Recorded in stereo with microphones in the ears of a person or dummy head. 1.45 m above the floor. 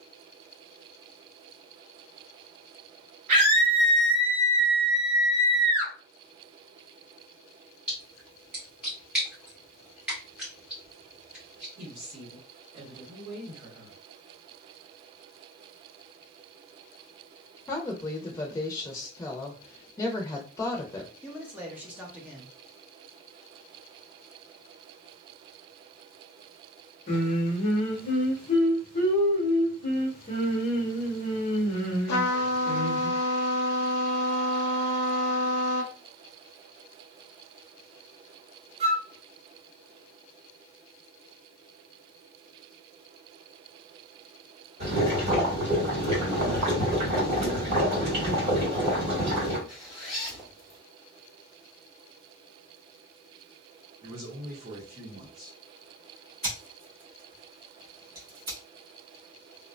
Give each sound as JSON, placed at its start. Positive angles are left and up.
{"t": 3.3, "sound": "a scream", "side_deg": -45, "distance_m": 1.6}
{"t": 7.9, "sound": "a splash", "side_deg": -5, "distance_m": 0.8}
{"t": 11.8, "sound": "a woman speaking", "side_deg": -50, "distance_m": 1.6}
{"t": 17.7, "sound": "a woman speaking", "side_deg": 15, "distance_m": 0.5}
{"t": 21.2, "sound": "a man speaking", "side_deg": -5, "distance_m": 0.8}
{"t": 27.1, "sound": "singing", "side_deg": 35, "distance_m": 1.0}
{"t": 32.1, "sound": "a trumpet", "side_deg": 70, "distance_m": 0.7}
{"t": 38.8, "sound": "a flute", "side_deg": -30, "distance_m": 0.5}
{"t": 44.8, "sound": "boiling", "side_deg": -35, "distance_m": 1.7}
{"t": 49.7, "sound": "a zipper", "side_deg": 10, "distance_m": 1.8}
{"t": 54.0, "sound": "a man speaking", "side_deg": -45, "distance_m": 0.9}
{"t": 56.4, "sound": "scissors", "side_deg": -20, "distance_m": 1.0}